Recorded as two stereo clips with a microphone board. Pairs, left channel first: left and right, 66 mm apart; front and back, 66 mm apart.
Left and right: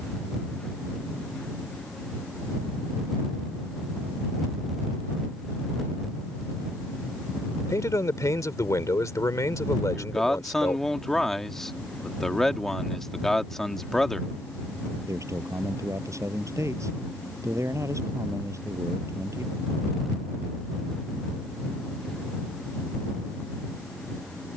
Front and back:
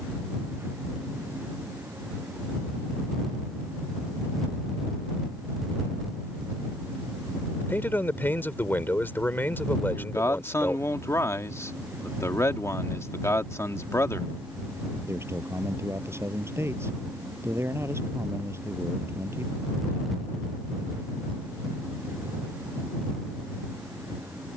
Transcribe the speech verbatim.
Painted on the panes of the window is the remains of a legend. The godson won't rise, but the red one is the godson's brother. They're still common throughout the southern states, though they are not as common as the word twenty.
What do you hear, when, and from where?
7.7 s a man speaking: 55° left
9.9 s a man speaking: 5° left
15.1 s a man speaking: 130° right